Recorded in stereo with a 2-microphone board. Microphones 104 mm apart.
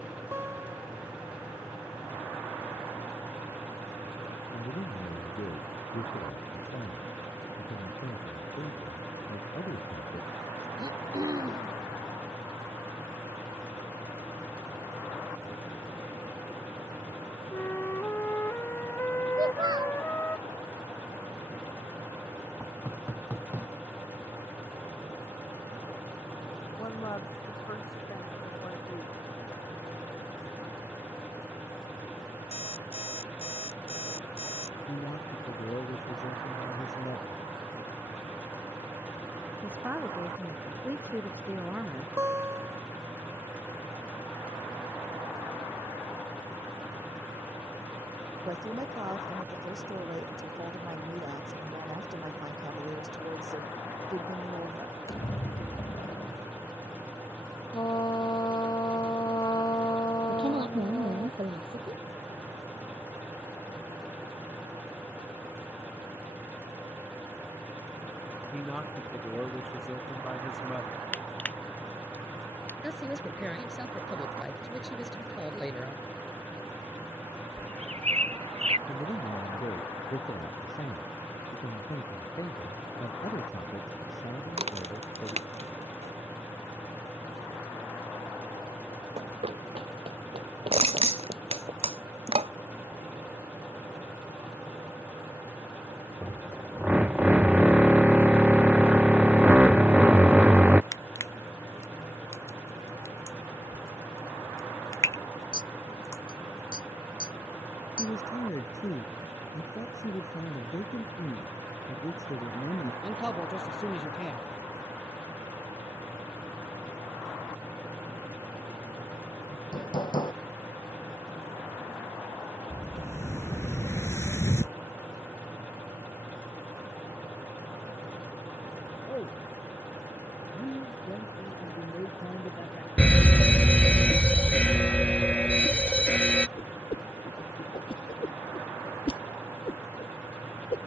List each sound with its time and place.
0.3 s a guitar: 25° right (ahead or behind)
4.5 s a man speaking: 75° left (ahead or behind)
10.8 s throat clearing: 35° right (ahead or behind)
17.5 s a flute: 20° left (ahead or behind)
19.4 s a child speaking: 40° right (ahead or behind)
22.6 s knocking: 15° right (ahead or behind)
26.8 s a woman speaking: 35° left (ahead or behind)
32.5 s an alarm clock: 70° left (ahead or behind)
34.9 s a man speaking: 40° left (ahead or behind)
39.6 s a woman speaking: 15° right (ahead or behind)
42.2 s a guitar: 25° right (ahead or behind)
48.4 s a woman speaking: 40° right (ahead or behind)
55.1 s a squeak: 40° left (ahead or behind)
57.7 s a trumpet: 40° left (ahead or behind)
60.3 s a woman speaking: 55° right (ahead or behind)
68.5 s a man speaking: 5° right (ahead or behind)
71.1 s crushing: 15° left (ahead or behind)
72.8 s a woman speaking: centre (ahead or behind)
77.6 s a bird: 80° right
78.9 s a man speaking: 35° left (ahead or behind)
84.5 s a crack: 75° right (ahead or behind)
89.2 s running footsteps: 75° right (ahead or behind); by 91.7 s 65° right (ahead or behind)
90.7 s crushing: 70° right (ahead or behind)
96.2 s a drill: 15° right (ahead or behind)
100.9 s crushing: 30° left (ahead or behind)
105.5 s a clink: 45° left (ahead or behind)
108.0 s a woman speaking: 35° left (ahead or behind)
113.0 s a man speaking: 5° right (ahead or behind)
119.5 s hammering: 45° left (ahead or behind)
122.7 s an explosion: 25° left (ahead or behind)
129.1 s a man speaking: 20° left (ahead or behind)
133.0 s an alarm: 10° left (ahead or behind)
136.6 s a whoosh: 55° left (ahead or behind)